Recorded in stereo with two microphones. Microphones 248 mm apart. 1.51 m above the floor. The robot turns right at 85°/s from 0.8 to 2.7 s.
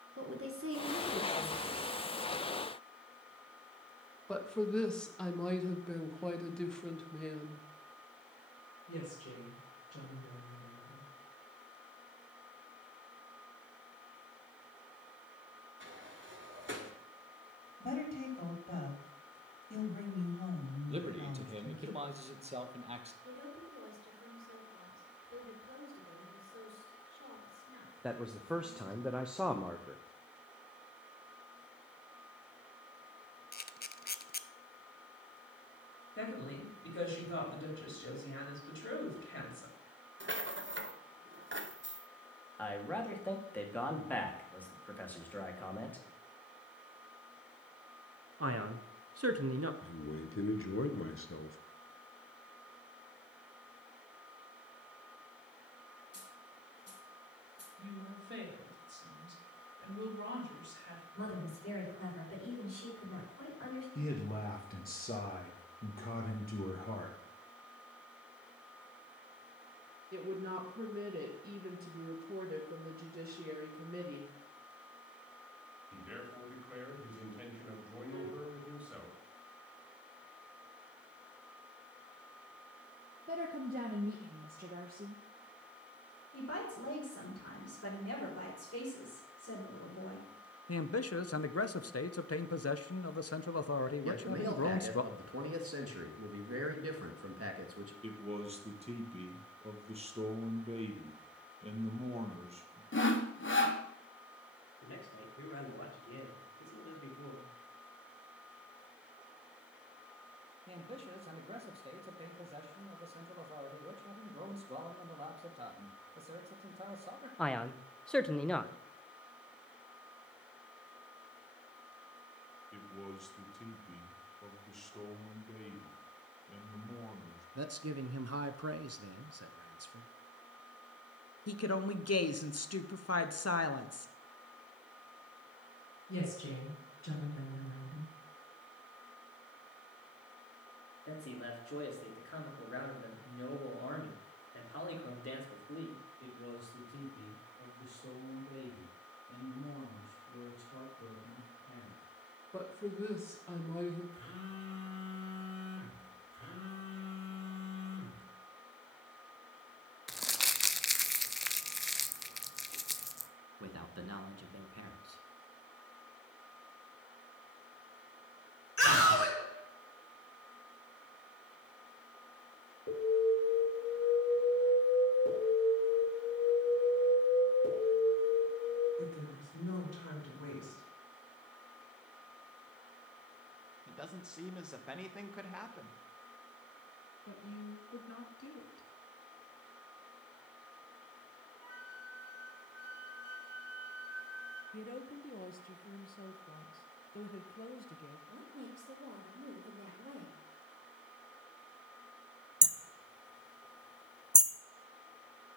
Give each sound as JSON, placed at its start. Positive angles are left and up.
{"t": 0.2, "sound": "a woman speaking", "azimuth_deg": -60, "distance_m": 1.9}
{"t": 4.3, "sound": "a woman speaking", "side_deg": 5, "distance_m": 1.5}
{"t": 8.9, "sound": "a woman speaking", "side_deg": 65, "distance_m": 5.5}
{"t": 15.8, "sound": "a sliding door", "side_deg": -50, "distance_m": 1.9}
{"t": 17.8, "sound": "a woman speaking", "side_deg": 35, "distance_m": 3.5}
{"t": 20.9, "sound": "a man speaking", "side_deg": -25, "distance_m": 1.4}
{"t": 23.2, "sound": "a woman speaking", "side_deg": -50, "distance_m": 4.0}
{"t": 28.0, "sound": "a man speaking", "side_deg": -5, "distance_m": 0.7}
{"t": 33.5, "sound": "a camera shutter", "side_deg": 40, "distance_m": 0.6}
{"t": 36.2, "sound": "a woman speaking", "side_deg": 50, "distance_m": 4.0}
{"t": 40.2, "sound": "a rattle", "side_deg": -50, "distance_m": 0.8}
{"t": 42.6, "sound": "a man speaking", "side_deg": 5, "distance_m": 2.0}
{"t": 48.4, "sound": "a man speaking", "side_deg": -70, "distance_m": 1.0}
{"t": 49.8, "sound": "a man speaking", "side_deg": 55, "distance_m": 1.3}
{"t": 56.1, "sound": "a dropped coin", "side_deg": 75, "distance_m": 5.5}
{"t": 57.8, "sound": "a woman speaking", "side_deg": -45, "distance_m": 4.0}
{"t": 61.1, "sound": "a woman speaking", "side_deg": 65, "distance_m": 6.5}
{"t": 64.0, "sound": "a man speaking", "side_deg": 35, "distance_m": 1.8}
{"t": 70.1, "sound": "a woman speaking", "side_deg": -35, "distance_m": 1.9}
{"t": 75.9, "sound": "a man speaking", "side_deg": -5, "distance_m": 2.5}
{"t": 78.1, "sound": "a piano", "side_deg": 60, "distance_m": 4.5}
{"t": 83.3, "sound": "a woman speaking", "side_deg": -35, "distance_m": 1.4}
{"t": 86.3, "sound": "a woman speaking", "side_deg": 75, "distance_m": 5.5}
{"t": 90.7, "sound": "a man speaking", "side_deg": 70, "distance_m": 0.8}
{"t": 94.0, "sound": "a man speaking", "side_deg": -65, "distance_m": 1.8}
{"t": 98.0, "sound": "a man speaking", "side_deg": -25, "distance_m": 1.7}
{"t": 102.9, "sound": "sawing", "side_deg": 50, "distance_m": 1.1}
{"t": 104.8, "sound": "a man speaking", "side_deg": 65, "distance_m": 4.0}
{"t": 110.7, "sound": "a man speaking", "side_deg": -25, "distance_m": 2.0}
{"t": 117.4, "sound": "a man speaking", "side_deg": 5, "distance_m": 0.7}
{"t": 122.7, "sound": "a man speaking", "side_deg": 0, "distance_m": 1.8}
{"t": 127.5, "sound": "a man speaking", "side_deg": -75, "distance_m": 0.6}
{"t": 131.5, "sound": "a woman speaking", "side_deg": 75, "distance_m": 1.0}
{"t": 136.1, "sound": "a woman speaking", "side_deg": 60, "distance_m": 6.0}
{"t": 141.1, "sound": "a man speaking", "side_deg": 60, "distance_m": 3.0}
{"t": 146.2, "sound": "a man speaking", "side_deg": 65, "distance_m": 4.5}
{"t": 152.5, "sound": "a woman speaking", "side_deg": 10, "distance_m": 1.9}
{"t": 154.1, "sound": "a phone buzzing", "side_deg": 25, "distance_m": 3.0}
{"t": 160.1, "sound": "crumpling", "side_deg": 0, "distance_m": 0.5}
{"t": 163.6, "sound": "a man speaking", "side_deg": -80, "distance_m": 1.2}
{"t": 168.8, "sound": "a scream", "side_deg": 65, "distance_m": 6.5}
{"t": 172.9, "sound": "an alarm", "side_deg": 85, "distance_m": 5.0}
{"t": 179.0, "sound": "a woman speaking", "side_deg": 70, "distance_m": 6.0}
{"t": 183.9, "sound": "a man speaking", "side_deg": -5, "distance_m": 1.5}
{"t": 187.2, "sound": "a woman speaking", "side_deg": 65, "distance_m": 2.0}
{"t": 191.6, "sound": "a flute", "side_deg": -80, "distance_m": 3.5}
{"t": 194.7, "sound": "a woman speaking", "side_deg": 35, "distance_m": 1.2}
{"t": 198.3, "sound": "a woman speaking", "side_deg": -50, "distance_m": 3.5}
{"t": 202.6, "sound": "hammering", "side_deg": -15, "distance_m": 0.5}